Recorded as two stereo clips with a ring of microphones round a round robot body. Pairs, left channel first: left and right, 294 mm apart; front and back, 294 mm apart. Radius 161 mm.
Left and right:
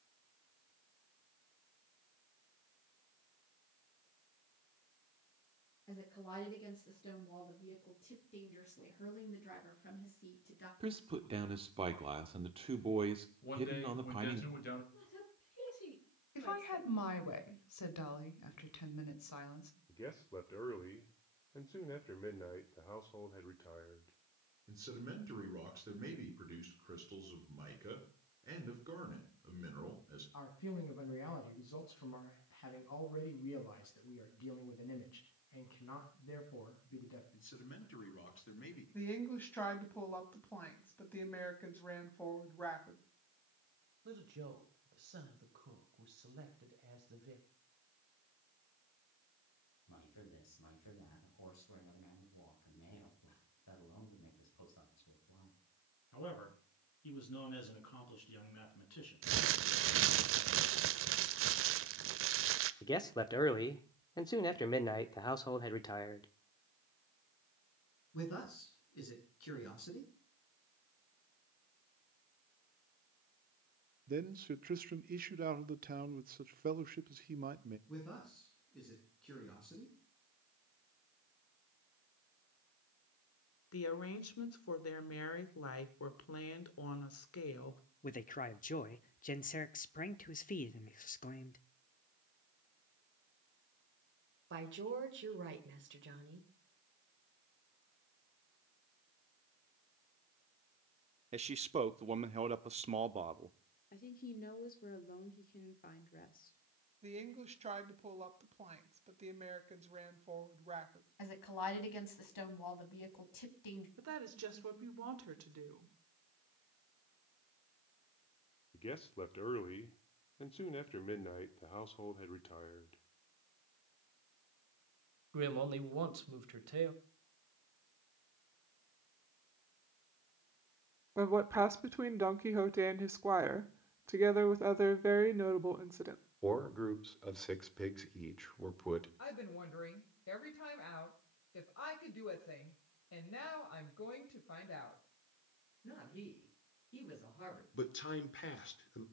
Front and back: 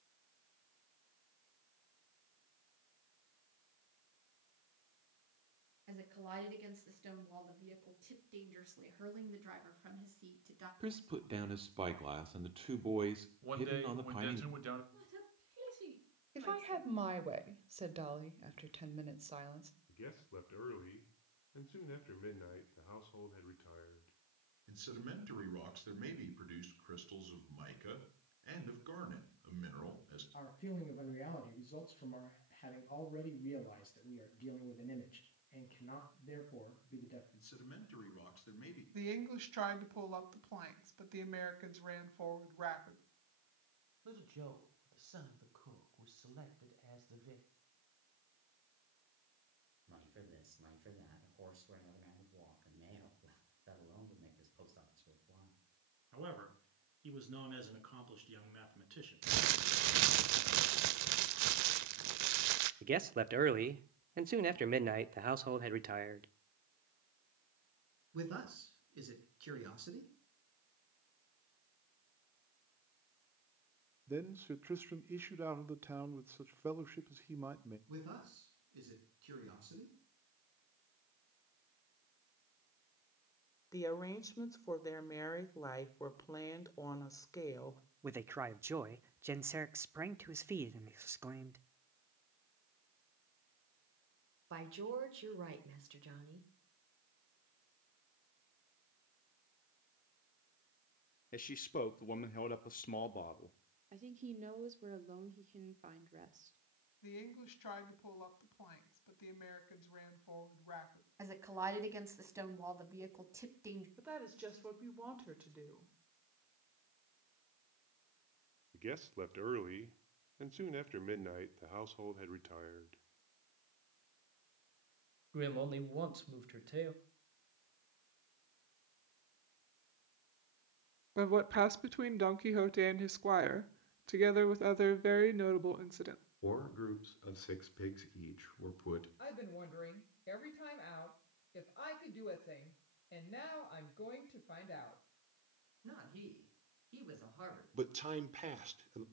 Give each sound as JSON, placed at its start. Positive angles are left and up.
{"t": 5.9, "sound": "a woman speaking", "azimuth_deg": 170, "distance_m": 7.5}
{"t": 10.8, "sound": "a man speaking", "azimuth_deg": -135, "distance_m": 1.2}
{"t": 13.4, "sound": "a man speaking", "azimuth_deg": 150, "distance_m": 3.0}
{"t": 14.9, "sound": "a woman speaking", "azimuth_deg": 140, "distance_m": 9.0}
{"t": 16.4, "sound": "a woman speaking", "azimuth_deg": 115, "distance_m": 2.5}
{"t": 19.9, "sound": "a man speaking", "azimuth_deg": 15, "distance_m": 1.6}
{"t": 24.7, "sound": "a man speaking", "azimuth_deg": -170, "distance_m": 5.0}
{"t": 30.3, "sound": "a man speaking", "azimuth_deg": 60, "distance_m": 3.0}
{"t": 37.3, "sound": "a man speaking", "azimuth_deg": 45, "distance_m": 5.0}
{"t": 38.9, "sound": "a woman speaking", "azimuth_deg": 175, "distance_m": 3.0}
{"t": 44.0, "sound": "a woman speaking", "azimuth_deg": -145, "distance_m": 2.0}
{"t": 49.9, "sound": "a man speaking", "azimuth_deg": 135, "distance_m": 8.0}
{"t": 56.1, "sound": "a man speaking", "azimuth_deg": 135, "distance_m": 6.5}
{"t": 59.2, "sound": "crumpling", "azimuth_deg": -140, "distance_m": 0.6}
{"t": 62.8, "sound": "a man speaking", "azimuth_deg": 155, "distance_m": 0.9}
{"t": 68.1, "sound": "a man speaking", "azimuth_deg": 140, "distance_m": 5.0}
{"t": 74.1, "sound": "a man speaking", "azimuth_deg": -105, "distance_m": 0.8}
{"t": 77.9, "sound": "a man speaking", "azimuth_deg": 180, "distance_m": 5.5}
{"t": 83.7, "sound": "a woman speaking", "azimuth_deg": 75, "distance_m": 1.8}
{"t": 88.0, "sound": "a man speaking", "azimuth_deg": 110, "distance_m": 0.8}
{"t": 94.5, "sound": "a woman speaking", "azimuth_deg": -140, "distance_m": 2.5}
{"t": 101.3, "sound": "a man speaking", "azimuth_deg": -40, "distance_m": 0.8}
{"t": 103.9, "sound": "a woman speaking", "azimuth_deg": 130, "distance_m": 1.2}
{"t": 107.0, "sound": "a woman speaking", "azimuth_deg": -20, "distance_m": 2.5}
{"t": 111.2, "sound": "a woman speaking", "azimuth_deg": 100, "distance_m": 3.0}
{"t": 114.0, "sound": "a woman speaking", "azimuth_deg": -95, "distance_m": 2.0}
{"t": 118.7, "sound": "a man speaking", "azimuth_deg": 140, "distance_m": 1.0}
{"t": 125.3, "sound": "a man speaking", "azimuth_deg": -125, "distance_m": 2.0}
{"t": 131.2, "sound": "a woman speaking", "azimuth_deg": -165, "distance_m": 0.8}
{"t": 136.4, "sound": "a man speaking", "azimuth_deg": 0, "distance_m": 1.9}
{"t": 139.2, "sound": "a woman speaking", "azimuth_deg": 55, "distance_m": 2.0}
{"t": 145.8, "sound": "a woman speaking", "azimuth_deg": 150, "distance_m": 8.0}
{"t": 147.7, "sound": "a man speaking", "azimuth_deg": 125, "distance_m": 1.5}